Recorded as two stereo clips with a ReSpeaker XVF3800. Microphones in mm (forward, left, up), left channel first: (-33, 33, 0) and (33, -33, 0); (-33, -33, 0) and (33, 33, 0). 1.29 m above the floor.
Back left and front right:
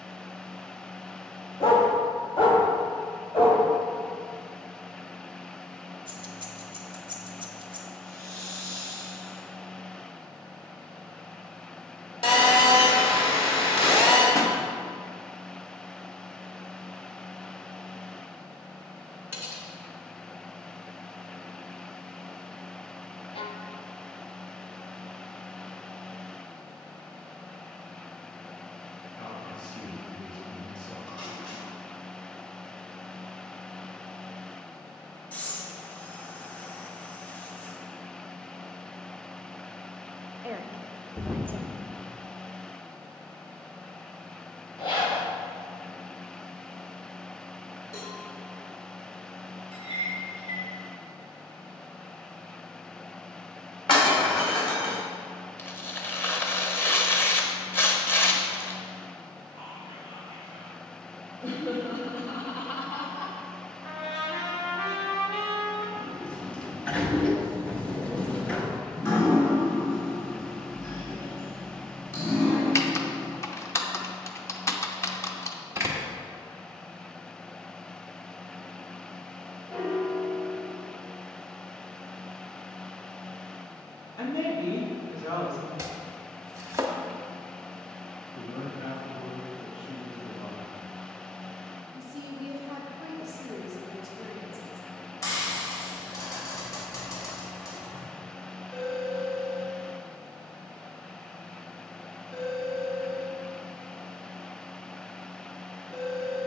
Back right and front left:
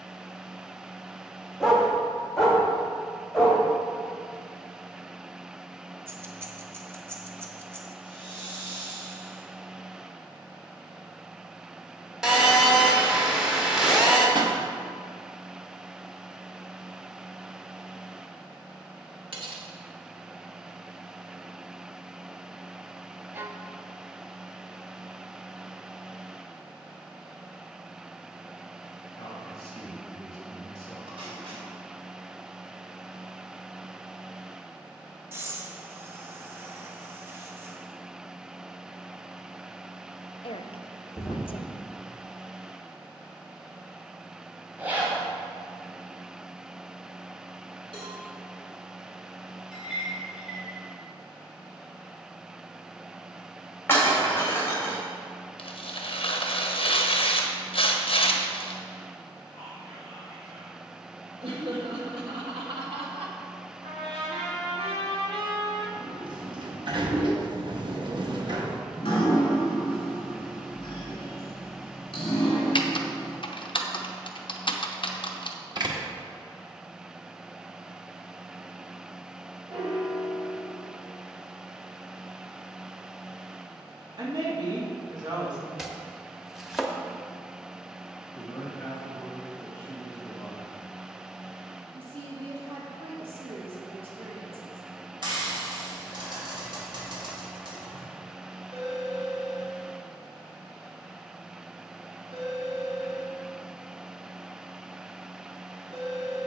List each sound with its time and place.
1.6 s a dog barking: 135° left, 1.5 m; by 3.6 s 145° left, 2.5 m
6.1 s keys jangling: 15° right, 1.0 m
8.0 s a hiss: 170° right, 1.9 m
12.2 s a phone buzzing: 130° left, 1.8 m
14.3 s a pop: 80° left, 0.9 m
19.3 s cutlery clinking: 20° left, 1.7 m
23.3 s a violin: 115° left, 0.5 m
29.2 s a man speaking: 175° left, 3 m
31.1 s tape being pulled: 60° left, 3 m
35.3 s breathing: 75° left, 0.9 m
40.4 s a woman speaking: 115° right, 0.5 m
44.8 s a zipper: 115° left, 2 m
47.9 s a cowbell: 80° left, 3 m
49.7 s a clink: 130° left, 3 m
53.9 s breaking glass: 160° left, 3.5 m
55.6 s tearing paper: 160° right, 0.9 m
59.5 s whispering: 130° left, 3.5 m
61.4 s laughter: 65° left, 1.8 m
63.8 s a trumpet: 45° left, 2.0 m
66.0 s a sliding door: 60° left, 1.0 m
68.9 s dripping: 170° right, 2.5 m
72.8 s typing on a keyboard: 165° right, 0.7 m
75.8 s a door slam: 15° left, 1.0 m
79.7 s a piano: 65° left, 1.5 m
84.2 s a woman speaking: 85° left, 2 m
85.8 s chopping: 40° right, 0.8 m
88.3 s a man speaking: 150° left, 1.6 m
91.9 s a woman speaking: 45° left, 2 m
95.2 s frying: 80° left, 2.5 m
98.7 s a phone ringing: 65° left, 3.5 m